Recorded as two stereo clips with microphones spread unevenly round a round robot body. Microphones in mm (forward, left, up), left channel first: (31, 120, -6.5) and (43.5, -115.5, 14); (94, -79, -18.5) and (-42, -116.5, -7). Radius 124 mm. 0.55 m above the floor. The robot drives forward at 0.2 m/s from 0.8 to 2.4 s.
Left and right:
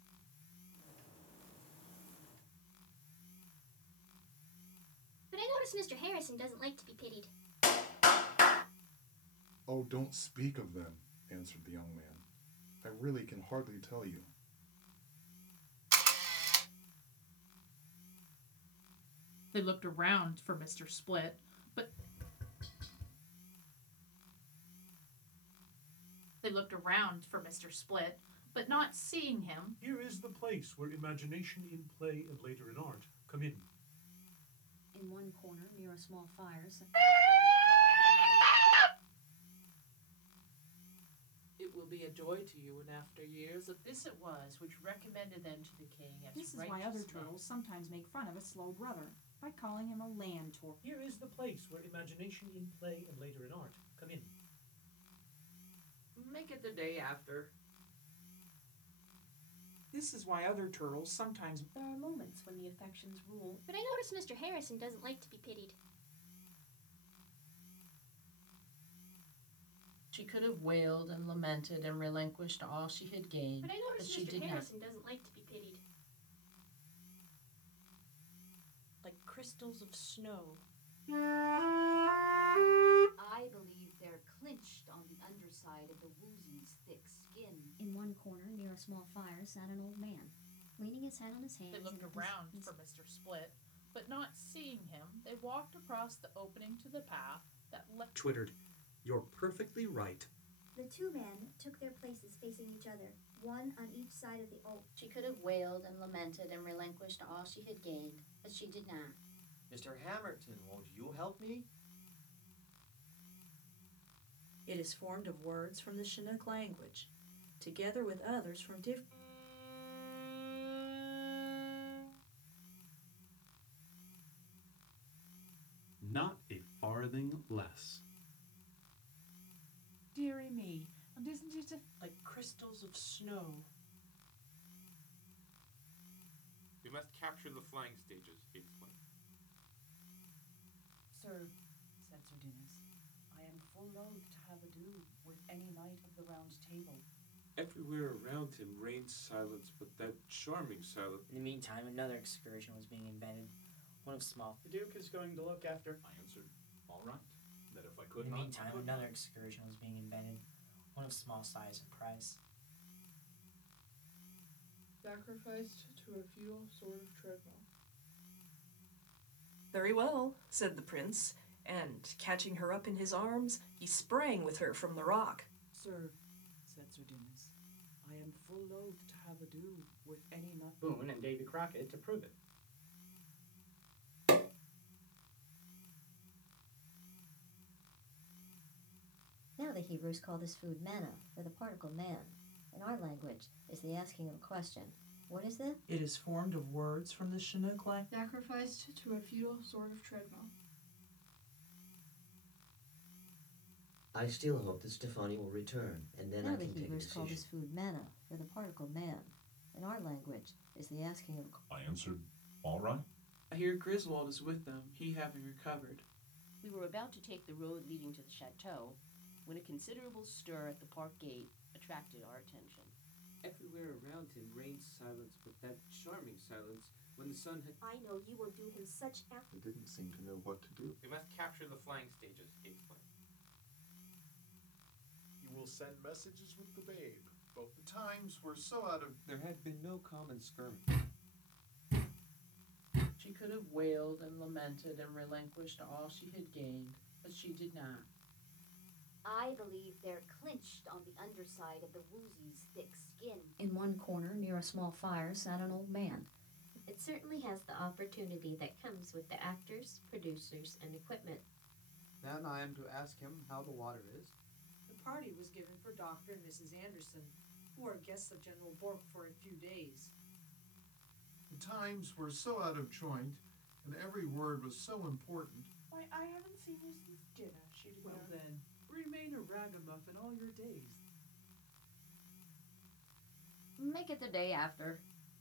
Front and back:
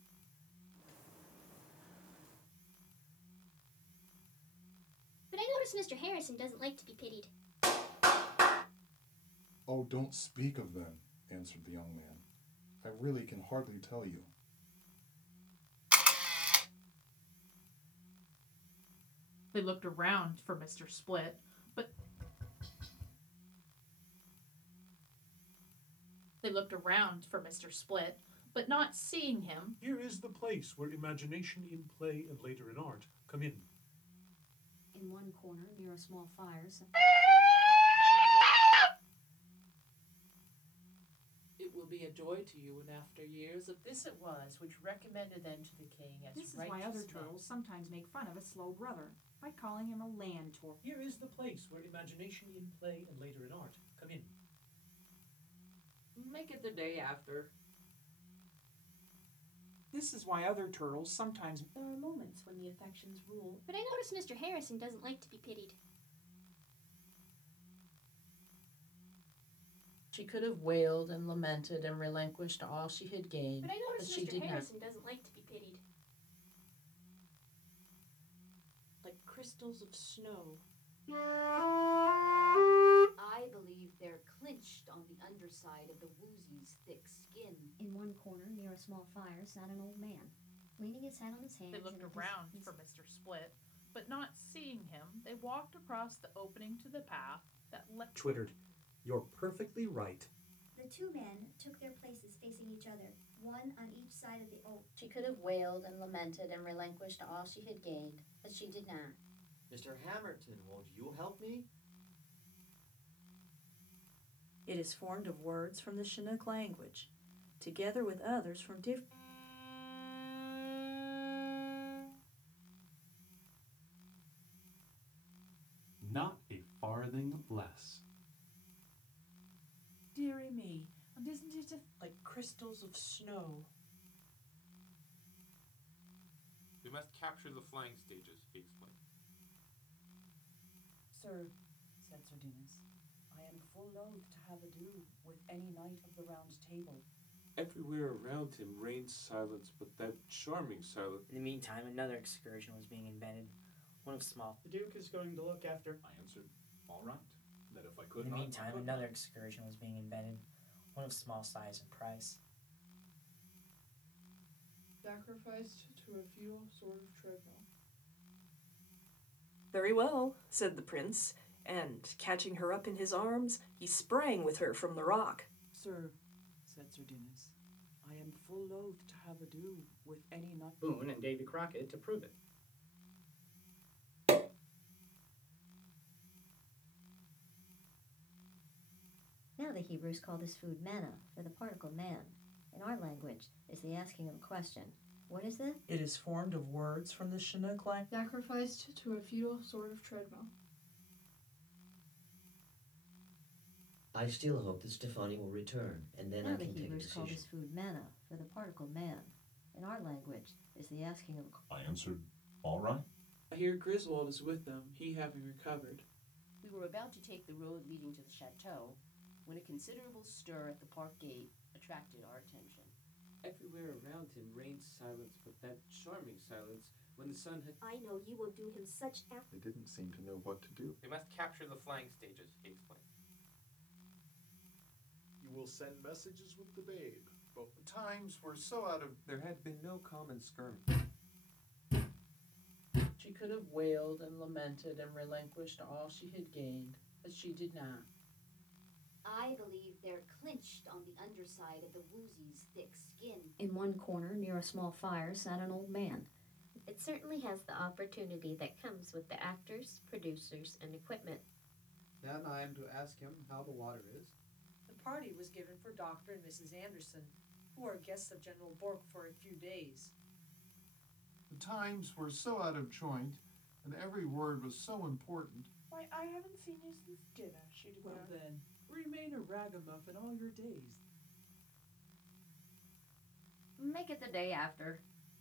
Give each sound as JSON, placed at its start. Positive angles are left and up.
{"t": 5.3, "sound": "a woman speaking", "azimuth_deg": -40, "distance_m": 2.5}
{"t": 7.6, "sound": "a clap", "azimuth_deg": 120, "distance_m": 0.6}
{"t": 9.7, "sound": "a man speaking", "azimuth_deg": -35, "distance_m": 1.8}
{"t": 15.9, "sound": "a camera shutter", "azimuth_deg": -85, "distance_m": 0.8}
{"t": 19.5, "sound": "a woman speaking", "azimuth_deg": 80, "distance_m": 0.7}
{"t": 21.9, "sound": "tapping", "azimuth_deg": 135, "distance_m": 1.2}
{"t": 26.4, "sound": "a woman speaking", "azimuth_deg": -110, "distance_m": 1.4}
{"t": 29.8, "sound": "a man speaking", "azimuth_deg": -80, "distance_m": 2.5}
{"t": 34.9, "sound": "a woman speaking", "azimuth_deg": -45, "distance_m": 1.5}
{"t": 36.9, "sound": "a scream", "azimuth_deg": -75, "distance_m": 1.2}
{"t": 41.6, "sound": "a woman speaking", "azimuth_deg": -155, "distance_m": 1.6}
{"t": 43.8, "sound": "a woman speaking", "azimuth_deg": -60, "distance_m": 2.5}
{"t": 46.4, "sound": "a woman speaking", "azimuth_deg": 70, "distance_m": 0.9}
{"t": 50.8, "sound": "a man speaking", "azimuth_deg": -155, "distance_m": 1.7}
{"t": 56.2, "sound": "a woman speaking", "azimuth_deg": -120, "distance_m": 1.1}
{"t": 59.9, "sound": "a woman speaking", "azimuth_deg": -130, "distance_m": 1.0}
{"t": 61.8, "sound": "a woman speaking", "azimuth_deg": 160, "distance_m": 1.1}
{"t": 63.7, "sound": "a woman speaking", "azimuth_deg": -150, "distance_m": 0.6}
{"t": 70.1, "sound": "a woman speaking", "azimuth_deg": -50, "distance_m": 1.3}
{"t": 73.6, "sound": "a woman speaking", "azimuth_deg": -60, "distance_m": 2.5}
{"t": 79.0, "sound": "a woman speaking", "azimuth_deg": 170, "distance_m": 0.8}
{"t": 81.1, "sound": "a flute", "azimuth_deg": -50, "distance_m": 2.0}
{"t": 83.2, "sound": "a woman speaking", "azimuth_deg": -70, "distance_m": 2.0}
{"t": 87.8, "sound": "a woman speaking", "azimuth_deg": 90, "distance_m": 0.7}
{"t": 91.7, "sound": "a woman speaking", "azimuth_deg": -35, "distance_m": 0.7}
{"t": 98.2, "sound": "a man speaking", "azimuth_deg": 115, "distance_m": 1.0}
{"t": 100.8, "sound": "a woman speaking", "azimuth_deg": -165, "distance_m": 2.0}
{"t": 105.0, "sound": "a woman speaking", "azimuth_deg": -60, "distance_m": 2.5}
{"t": 109.7, "sound": "a man speaking", "azimuth_deg": 175, "distance_m": 1.1}
{"t": 114.7, "sound": "a woman speaking", "azimuth_deg": -95, "distance_m": 1.0}
{"t": 119.1, "sound": "a violin", "azimuth_deg": -60, "distance_m": 1.1}
{"t": 126.0, "sound": "a man speaking", "azimuth_deg": 130, "distance_m": 0.9}
{"t": 130.2, "sound": "a woman speaking", "azimuth_deg": 5, "distance_m": 0.6}
{"t": 132.0, "sound": "a woman speaking", "azimuth_deg": -50, "distance_m": 2.5}
{"t": 136.8, "sound": "a man speaking", "azimuth_deg": -30, "distance_m": 1.0}
{"t": 141.1, "sound": "a woman speaking", "azimuth_deg": -60, "distance_m": 2.5}
{"t": 147.6, "sound": "a man speaking", "azimuth_deg": -110, "distance_m": 1.0}
{"t": 151.3, "sound": "a man speaking", "azimuth_deg": -85, "distance_m": 1.0}
{"t": 154.6, "sound": "a man speaking", "azimuth_deg": -130, "distance_m": 1.6}
{"t": 156.0, "sound": "a man speaking", "azimuth_deg": -120, "distance_m": 1.1}
{"t": 158.2, "sound": "a man speaking", "azimuth_deg": -100, "distance_m": 1.9}
{"t": 165.0, "sound": "a woman speaking", "azimuth_deg": -160, "distance_m": 1.9}
{"t": 169.7, "sound": "a woman speaking", "azimuth_deg": -55, "distance_m": 1.0}
{"t": 175.7, "sound": "a woman speaking", "azimuth_deg": -80, "distance_m": 0.8}
{"t": 180.8, "sound": "a man speaking", "azimuth_deg": -75, "distance_m": 2.5}
{"t": 184.3, "sound": "a pop", "azimuth_deg": -120, "distance_m": 1.0}
{"t": 189.6, "sound": "a woman speaking", "azimuth_deg": -30, "distance_m": 0.7}
{"t": 195.9, "sound": "a woman speaking", "azimuth_deg": -90, "distance_m": 2.0}
{"t": 198.1, "sound": "a woman speaking", "azimuth_deg": -45, "distance_m": 2.5}
{"t": 204.1, "sound": "a man speaking", "azimuth_deg": -135, "distance_m": 1.7}
{"t": 206.4, "sound": "a woman speaking", "azimuth_deg": 65, "distance_m": 0.6}
{"t": 211.7, "sound": "a man speaking", "azimuth_deg": -35, "distance_m": 2.5}
{"t": 213.5, "sound": "a woman speaking", "azimuth_deg": 180, "distance_m": 1.3}
{"t": 216.6, "sound": "a woman speaking", "azimuth_deg": 35, "distance_m": 0.6}
{"t": 223.4, "sound": "a man speaking", "azimuth_deg": 130, "distance_m": 1.2}
{"t": 227.8, "sound": "a woman speaking", "azimuth_deg": -85, "distance_m": 2.0}
{"t": 229.5, "sound": "a man speaking", "azimuth_deg": -85, "distance_m": 1.9}
{"t": 231.0, "sound": "a man speaking", "azimuth_deg": -75, "distance_m": 2.5}
{"t": 235.4, "sound": "a man speaking", "azimuth_deg": -145, "distance_m": 1.1}
{"t": 237.8, "sound": "a man speaking", "azimuth_deg": -60, "distance_m": 2.5}
{"t": 239.3, "sound": "a man speaking", "azimuth_deg": -40, "distance_m": 0.9}
{"t": 240.9, "sound": "a thud", "azimuth_deg": -45, "distance_m": 2.5}
{"t": 243.2, "sound": "a woman speaking", "azimuth_deg": -60, "distance_m": 2.5}
{"t": 249.2, "sound": "a woman speaking", "azimuth_deg": -155, "distance_m": 1.7}
{"t": 253.6, "sound": "a woman speaking", "azimuth_deg": -50, "distance_m": 0.9}
{"t": 256.9, "sound": "a woman speaking", "azimuth_deg": -85, "distance_m": 2.0}
{"t": 262.2, "sound": "a man speaking", "azimuth_deg": 165, "distance_m": 1.3}
{"t": 264.9, "sound": "a woman speaking", "azimuth_deg": -75, "distance_m": 2.5}
{"t": 271.5, "sound": "a man speaking", "azimuth_deg": -65, "distance_m": 3.0}
{"t": 275.9, "sound": "a woman speaking", "azimuth_deg": -65, "distance_m": 2.5}
{"t": 278.0, "sound": "a woman speaking", "azimuth_deg": -120, "distance_m": 1.3}
{"t": 283.8, "sound": "a woman speaking", "azimuth_deg": 60, "distance_m": 0.6}